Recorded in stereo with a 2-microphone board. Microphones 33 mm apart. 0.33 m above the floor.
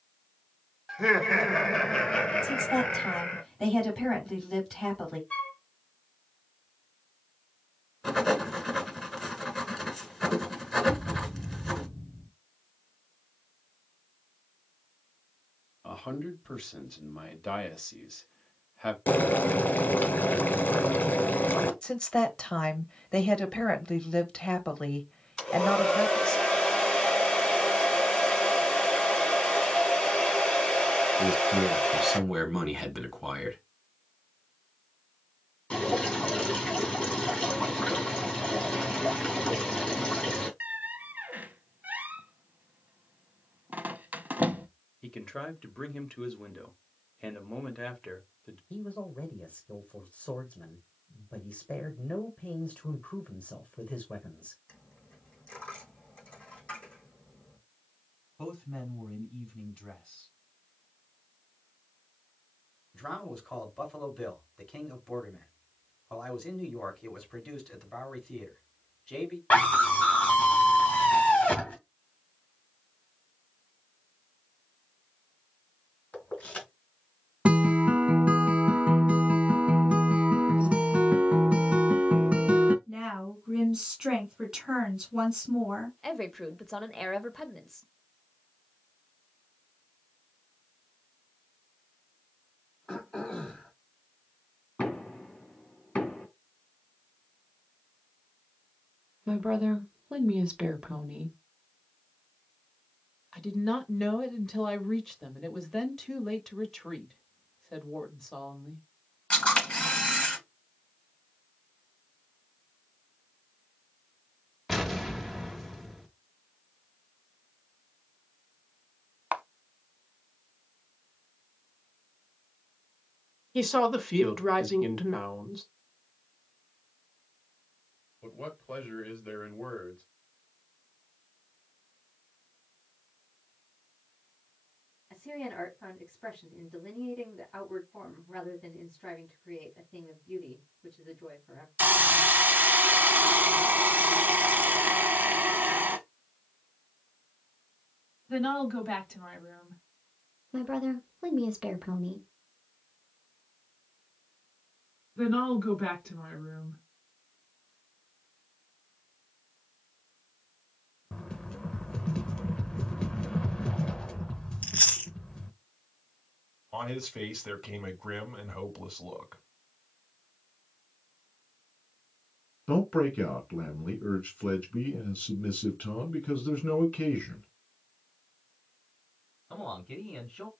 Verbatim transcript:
Since that time, they had apparently lived happily. A hundred persons in my diocese have... Since that time, they had apparently lived happily, and not a breath... It was clear from somewhere money had been acquired. He contrived to bring him to his window, and a moment after, the... He was already a skillful swordsman, but he spared no pains to improve himself with his weapons. Both men were in evening dress. The drama was called Buffalo Bill, the King of Bordermen. While I was in New York, it was produced at the Bowery Theater. J B Now, Grimm's strength returns once more. Every prude puts on an air of repugnance. My brother, lend me a spare pony. I did not know it until I reached them, and it was then too late to retreat, said Wharton solemnly. He saw the field rising into mounds. But what pleasure is there in words? Assyrian art found expression in delineating the outward form rather than in striving to create a thing of beauty, which is a joy forever. Then I'll go back to my room. My brother, lend me a spare pony. Then I'll go back to my room. On his face there came a grim and hopeless look. Don't break out, Lamley, urged Fledgeby in a submissive tone, because there's no occasion. Come along, Kitty, and show...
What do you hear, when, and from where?
0.9 s laughter: 15° right (ahead or behind), 1.1 m; by 3.4 s 35° left (ahead or behind), 1.8 m
2.4 s a woman speaking: 15° left (ahead or behind), 3 m
5.3 s a flute: 35° left (ahead or behind), 0.9 m
8.0 s writing: 10° left (ahead or behind), 1.7 m
10.9 s a thud: 20° left (ahead or behind), 2.5 m
15.8 s a man speaking: 10° left (ahead or behind), 1.4 m
19.1 s boiling: 75° left (ahead or behind), 0.8 m
21.8 s a woman speaking: 25° left (ahead or behind), 1.1 m
25.4 s a hair dryer: 25° left (ahead or behind), 1.9 m
31.2 s a man speaking: 10° right (ahead or behind), 1.7 m
35.7 s dripping: 25° left (ahead or behind), 3 m
40.6 s a squeak: 55° right (ahead or behind), 0.6 m
45.0 s a man speaking: 20° left (ahead or behind), 0.9 m
48.7 s a man speaking: 35° left (ahead or behind), 1.1 m
54.7 s a dropped coin: 35° left (ahead or behind), 3.5 m
58.4 s a man speaking: 30° left (ahead or behind), 3 m
62.9 s a man speaking: 15° left (ahead or behind), 2.5 m
69.5 s a scream: 35° left (ahead or behind), 2.5 m
76.1 s keys jangling: 35° left (ahead or behind), 2.5 m
77.5 s a guitar: 35° right (ahead or behind), 0.5 m
82.9 s a woman speaking: 15° right (ahead or behind), 1.6 m
86.0 s a woman speaking: 5° left (ahead or behind), 0.8 m
92.9 s throat clearing: 20° left (ahead or behind), 2.0 m
94.8 s knocking: 40° left (ahead or behind), 2.5 m
99.3 s a woman speaking: 25° right (ahead or behind), 1.1 m
103.3 s a woman speaking: 10° left (ahead or behind), 1.2 m
109.3 s a camera shutter: 30° left (ahead or behind), 3.5 m
114.7 s an explosion: centre (ahead or behind), 1.2 m
119.3 s a camera shutter: 55° right (ahead or behind), 0.6 m
123.5 s a woman speaking: centre (ahead or behind), 0.9 m
128.2 s a man speaking: 30° left (ahead or behind), 2.0 m
135.1 s a woman speaking: 10° left (ahead or behind), 2.5 m
141.8 s a hiss: 70° right (ahead or behind), 0.8 m
148.3 s a woman speaking: 15° left (ahead or behind), 3 m
150.5 s a woman speaking: 20° right (ahead or behind), 1.0 m
155.2 s a woman speaking: 25° left (ahead or behind), 3 m
161.1 s a rattle: 20° left (ahead or behind), 0.5 m
164.6 s chewing: 45° left (ahead or behind), 1.0 m
166.7 s a man speaking: 10° right (ahead or behind), 1.6 m
172.7 s a man speaking: 40° left (ahead or behind), 1.8 m
179.5 s a man speaking: 15° left (ahead or behind), 2.5 m